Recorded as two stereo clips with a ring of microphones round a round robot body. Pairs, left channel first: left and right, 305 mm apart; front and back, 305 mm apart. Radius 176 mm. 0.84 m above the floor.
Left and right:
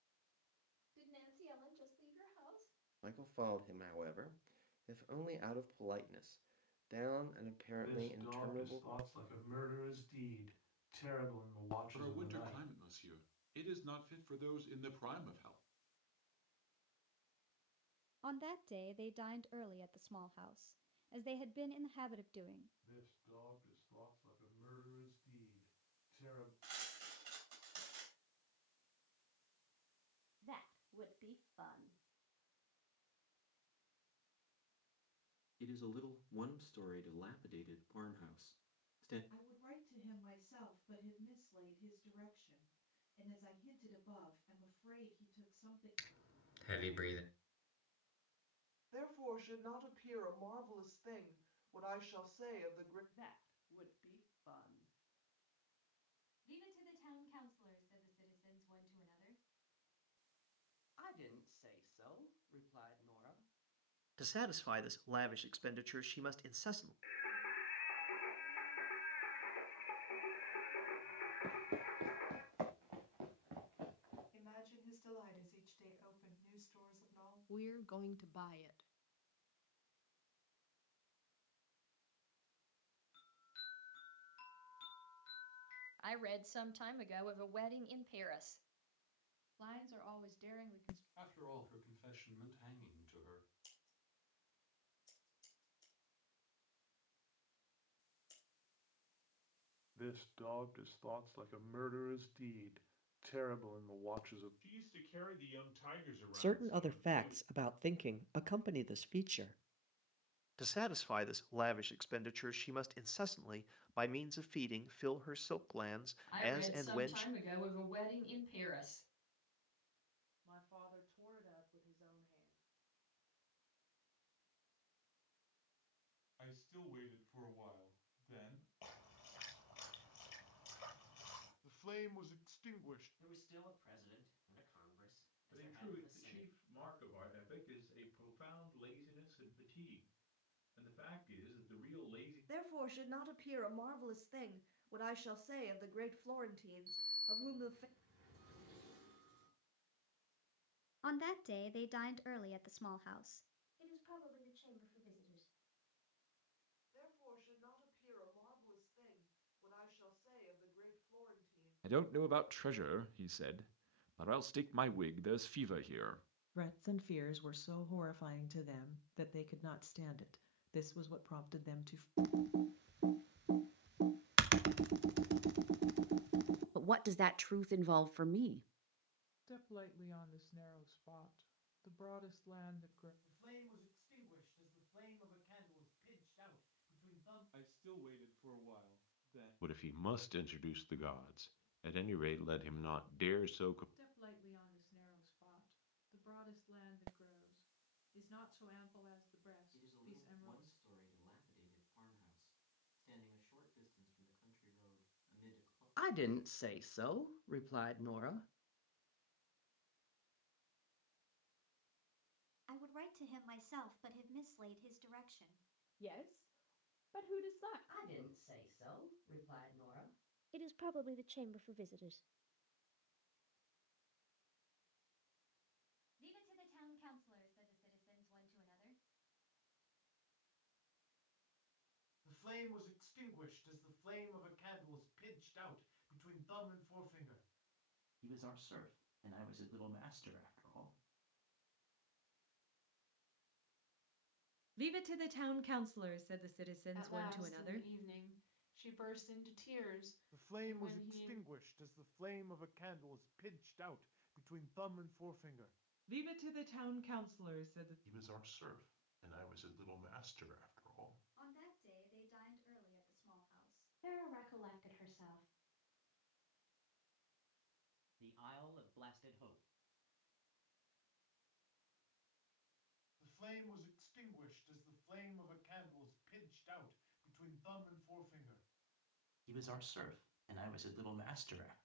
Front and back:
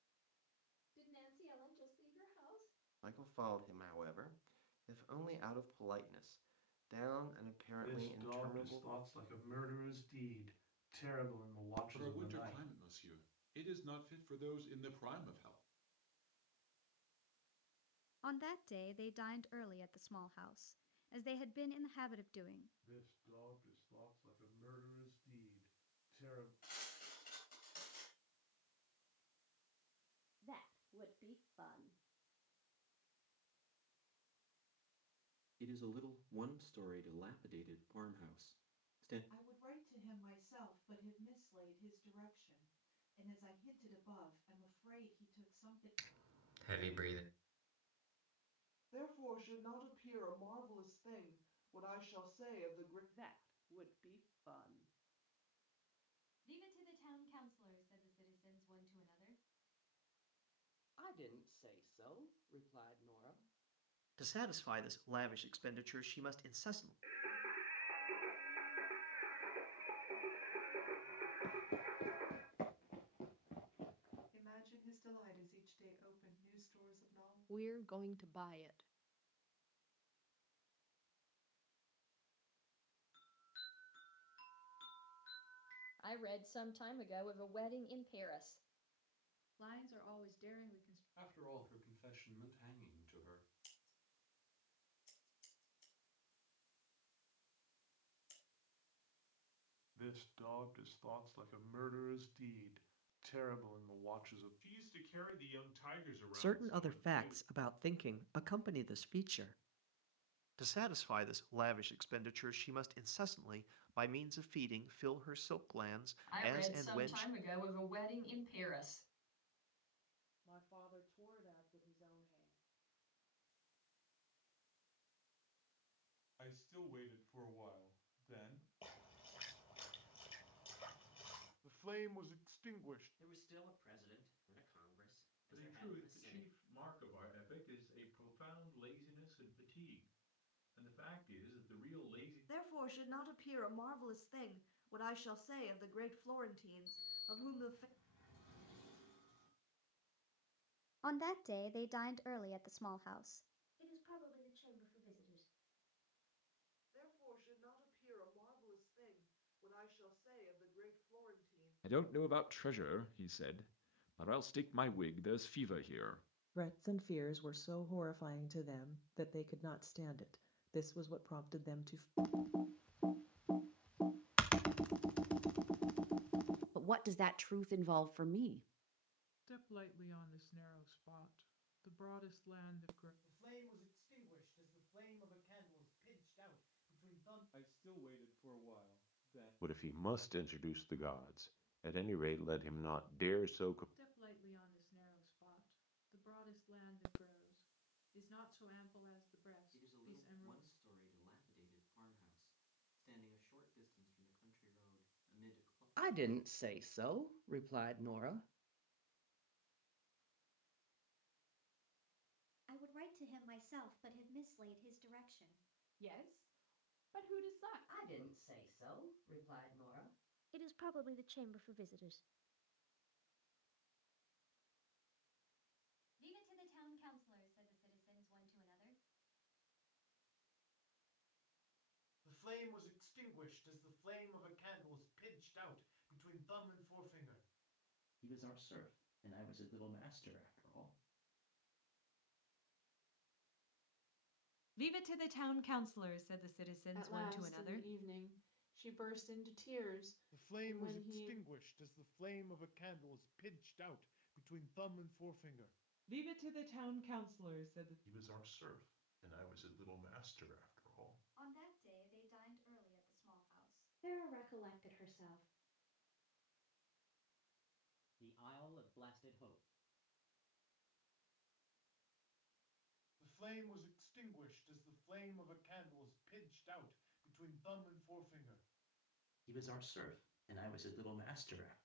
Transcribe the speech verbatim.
Did Nancy Ellen just leave your house? Michael followed him, however, if only out of politeness, down an apparently This interminable... This thoughts like a murderous deed, terrible in the watches of the night. For a winter climate, monsieur, it is not fit for those in the prime of health. On that day they dined early at the small house, as they had been in the habit of doing. This dog is thoughts like a murderous deed, terrible. That would be fun. It is a little one-storied, dilapidated farmhouse. Stan- I would write to him myself, but had mislaid his direction. And as I hinted above, I'm afraid he took something... Heavy breathing. Therefore should not appear a marvelous thing what I shall say of the great... That would be fun. Leave it to the town councillors, said the citizens one to another. I didn't say so, replied Nora. To satisfy this lavish expenditure, she must incessantly... Imagine his delight as each day opened new stores of knowledge. We're going to buy it. I read some time ago of a wedding in Paris. Lions are always daring reconstruct. After all, her confession meant hanging to her. This dog does thoughts like a murderous deed, terrible in the watches of... She used to carry the young tigers around. Certain other facts about thinking accompany this feature. To satisfy this lavish expenditure, she must incessantly, by means of feeding, fill her silk glands as and when... I read some time ago of a wedding in Paris. My father tore it up with his own hand. I still waited for a while. Then... the flame was extinguished. There was still a president and a Congress. In truth, the chief mark of our epoch is a profound laziness and fatigue. And the fact is that the real lazy... Therefore should not appear a marvelous thing what I shall say of the great Florentines, of whom the... Fa- On that day they dined early at the small house. It is probably the chamber for visitors. Therefore should not appear a marvelous thing what I shall say of the great Florentine. I don't know about treasure, he said, but I'll stake my wig there's fever here. Threats and fears were so horrifying to them that they could not stand it. This was what prompted them to... But what does that truth involve for me? Step lightly on this narrow spot, the broadest land that grows. The flame was extinguished as the flame of a candle is pinched out between thumb... I still waited for a while, then... But if he must introduce the gods, at any rate let him not dare so... Step lightly on this narrow spot, the broadest land that grows. Is not so ample as the breast. It is a little one-story dilapidated farmhouse, standing a short distance from the country road, amid a clo- I didn't say so, replied Nora. I would write to him myself, but have mislaid his direction. Yes, but who decides? I didn't say so, replied Nora. It is probably the chamber for visitors. Leave it to the town councillors, said the citizens one to another. The flame was extinguished as the flame of a candle is pinched out between thumb and forefinger. He was our serf, and I was his little master after all. Leave it to the town councillors, said the citizens At one last, to another. In the evening, she burst into tears. The flame was extinguished he... as the flame of a candle is pinched out between thumb and forefinger. Leave it to the town councillors, said the... He was our serf, and I was his little master after all. On that day they dined early at the small house. Sarah recollected herself. The Isle of Blasted Hope. The flame was extinguished as the flame of a candle is pinched out between thumb and forefinger. He was our serf, and I was his little master.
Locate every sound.
0.9 s a woman speaking: 55° right, 3 m; by 2.7 s 65° right, 4 m
3.0 s a man speaking: 150° right, 1.5 m
7.8 s a man speaking: 60° left, 8 m
11.9 s a man speaking: 125° right, 2 m
18.2 s a woman speaking: 25° right, 0.5 m
22.8 s a man speaking: 45° left, 6.5 m
26.6 s cutlery clinking: 65° right, 3 m
30.4 s a woman speaking: 100° right, 1.4 m
35.6 s a man speaking: 125° left, 1.9 m
39.3 s a woman speaking: 30° left, 7 m
46.0 s breathing: 140° left, 2 m
48.9 s a woman speaking: 75° right, 5.5 m
53.1 s a woman speaking: 90° left, 1.8 m
56.5 s a woman speaking: 75° left, 7 m
61.0 s a woman speaking: 75° left, 2.5 m
64.2 s a man speaking: 135° right, 1.1 m
67.0 s singing: 100° left, 3 m
71.4 s footsteps: 20° right, 0.9 m; by 74.2 s 75° right, 4 m
74.3 s a woman speaking: 50° left, 6 m
77.5 s a woman speaking: 95° left, 0.9 m
83.1 s a chime: 50° left, 6 m
86.0 s a woman speaking: 75° right, 1.1 m
89.6 s a woman speaking: 55° right, 1.9 m
91.2 s a man speaking: 60° left, 5.5 m
93.6 s scissors: 10° left, 3 m
100.0 s a man speaking: 175° right, 1.8 m
104.6 s a man speaking: 20° left, 4 m
106.3 s a man speaking: 150° right, 0.8 m
110.6 s a man speaking: straight behind, 0.7 m
116.3 s a woman speaking: 20° left, 6.5 m
120.5 s a woman speaking: 75° right, 2.5 m
126.4 s a man speaking: 80° left, 5 m
128.8 s a splash: 70° left, 9.5 m
131.6 s a man speaking: 95° left, 1.6 m
133.2 s a man speaking: 55° left, 8 m
135.5 s a man speaking: 35° left, 9.5 m
142.5 s a woman speaking: 35° right, 1.6 m
146.9 s a sliding door: 40° right, 4 m
151.0 s a woman speaking: 75° left, 1.0 m
153.8 s a woman speaking: 50° left, 7 m
156.9 s a woman speaking: 50° left, 9.5 m
161.8 s a man speaking: 45° right, 0.6 m
166.6 s a woman speaking: 80° left, 0.9 m
172.2 s typing on a keyboard: 85° right, 0.7 m
176.8 s a woman speaking: 130° right, 0.5 m
179.5 s a woman speaking: 15° left, 1.2 m
183.2 s a man speaking: 60° left, 5.5 m
187.5 s a man speaking: 80° right, 1.5 m
189.6 s a man speaking: 80° left, 0.8 m
194.0 s a woman speaking: 45° left, 3 m
199.7 s a man speaking: 60° left, 9 m
206.0 s a woman speaking: 125° left, 1.1 m
212.7 s a woman speaking: 115° right, 2 m
216.0 s a woman speaking: 170° left, 1.7 m
217.9 s a woman speaking: 25° left, 7 m
220.5 s a woman speaking: 150° right, 0.5 m
226.2 s a woman speaking: 5° left, 5.5 m
232.2 s a man speaking: 40° left, 6 m
238.2 s a man speaking: 60° right, 1.7 m
244.8 s a woman speaking: 35° right, 1.1 m
246.9 s a woman speaking: 80° left, 3.5 m
250.3 s a man speaking: 15° right, 0.8 m
256.1 s a woman speaking: 110° right, 1.6 m
258.1 s a man speaking: 125° right, 3 m
261.4 s a woman speaking: 30° left, 7.5 m
264.0 s a woman speaking: 65° left, 2.5 m
268.2 s a man speaking: 75° right, 1.6 m
273.2 s a man speaking: 70° left, 5.5 m
279.5 s a man speaking: 60° right, 2.5 m